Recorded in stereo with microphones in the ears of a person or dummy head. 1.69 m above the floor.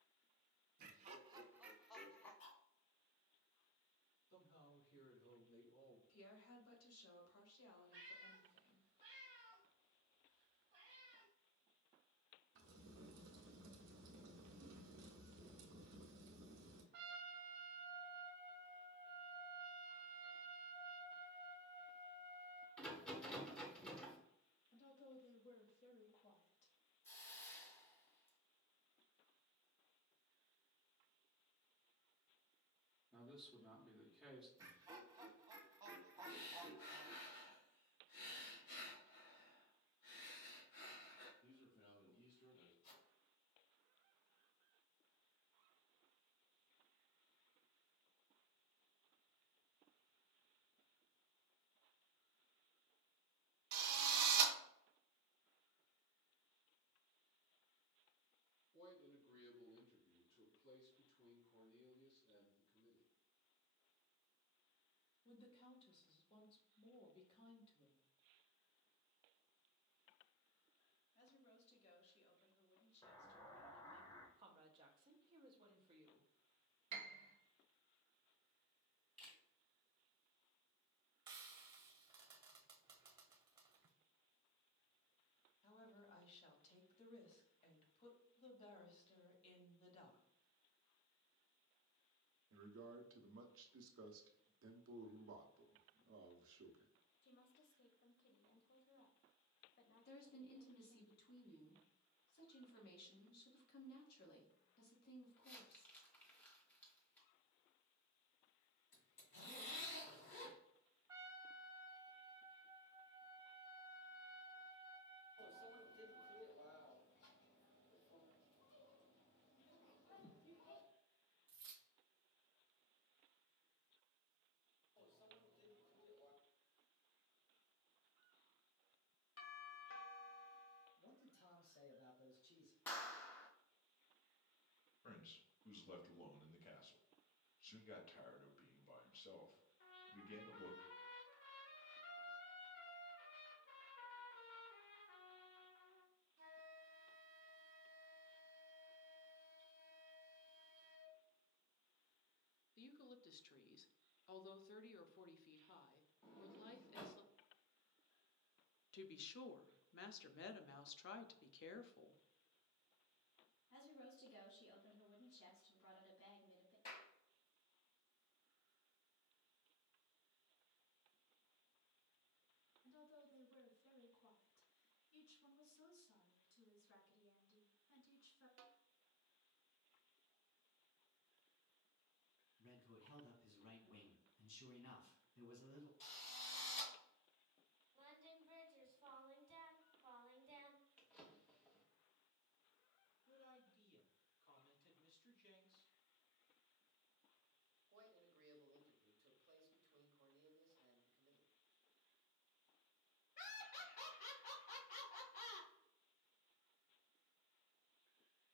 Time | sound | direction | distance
0.8 | laughter | 55° right (ahead or behind) | 0.9 m
2.4 | cutlery clinking | 45° left (ahead or behind) | 1.8 m
4.3 | a man speaking | 65° left (ahead or behind) | 2 m
6.1 | a woman speaking | 85° left | 1.3 m
7.9 | a cat meowing | 35° right (ahead or behind) | 2.0 m
12.6 | a crack | 65° right (ahead or behind) | 1.1 m
16.9 | a trumpet | 60° right (ahead or behind) | 1.1 m
22.8 | a rattle | 5° left (ahead or behind) | 1.4 m
24.7 | a woman speaking | 40° left (ahead or behind) | 1.5 m
27.0 | a hiss | 15° left (ahead or behind) | 0.9 m
33.1 | a man speaking | centre (ahead or behind) | 1.2 m
34.6 | laughter | 20° right (ahead or behind) | 0.8 m
36.2 | breathing | 70° left (ahead or behind) | 2 m
41.4 | a man speaking | 55° left (ahead or behind) | 1.6 m
42.8 | a whoosh | 45° left (ahead or behind) | 2.5 m
53.7 | a drill | 55° right (ahead or behind) | 1.6 m
58.7 | a man speaking | 65° left (ahead or behind) | 2 m
65.2 | a woman speaking | 35° left (ahead or behind) | 1.4 m
71.2 | a woman speaking | 40° left (ahead or behind) | 1.6 m
73.0 | an explosion | 20° left (ahead or behind) | 0.8 m
74.4 | a woman speaking | 30° right (ahead or behind) | 0.8 m
76.9 | a piano | 45° right (ahead or behind) | 1.0 m
79.2 | a camera shutter | 5° left (ahead or behind) | 2.0 m
81.3 | frying | 25° right (ahead or behind) | 0.6 m
85.6 | a woman speaking | 40° left (ahead or behind) | 2 m
92.5 | a man speaking | 80° right | 1.0 m
97.2 | a woman speaking | 50° left (ahead or behind) | 1.0 m
100.0 | a woman speaking | 60° left (ahead or behind) | 2 m
105.4 | crumpling | 10° left (ahead or behind) | 1.4 m
108.9 | a zipper | 50° left (ahead or behind) | 2 m
111.1 | a trumpet | 20° right (ahead or behind) | 0.6 m
115.4 | a microwave | 70° left (ahead or behind) | 2 m
120.2 | a thud | 20° left (ahead or behind) | 1.5 m
121.5 | keys jangling | 15° right (ahead or behind) | 1.1 m
125.0 | a microwave | 35° left (ahead or behind) | 2.0 m
129.4 | a doorbell | 80° left | 1.1 m
131.0 | a man speaking | 80° left | 2.0 m
132.9 | a clap | 15° left (ahead or behind) | 1.2 m
135.0 | a man speaking | 45° left (ahead or behind) | 1.4 m
139.8 | a trumpet | 65° left (ahead or behind) | 1.1 m
146.4 | a flute | 45° right (ahead or behind) | 0.7 m
152.8 | a woman speaking | 50° left (ahead or behind) | 0.6 m
156.2 | a sliding door | 30° left (ahead or behind) | 1.9 m
158.9 | a woman speaking | 65° left (ahead or behind) | 0.5 m
163.7 | a woman speaking | 90° left | 1.9 m
166.8 | a clap | 35° left (ahead or behind) | 1.0 m
172.8 | a woman speaking | 85° left | 1.7 m
178.6 | a snare drum | 75° right (ahead or behind) | 0.5 m
182.6 | a man speaking | 85° left | 1.9 m
186.0 | a drill | 45° left (ahead or behind) | 1.6 m
187.9 | singing | 40° right (ahead or behind) | 2 m
191.0 | a drawer | 10° left (ahead or behind) | 1.1 m
193.3 | a man speaking | 55° left (ahead or behind) | 1.8 m
197.9 | a man speaking | 55° right (ahead or behind) | 0.9 m
203.4 | laughter | 45° left (ahead or behind) | 1.5 m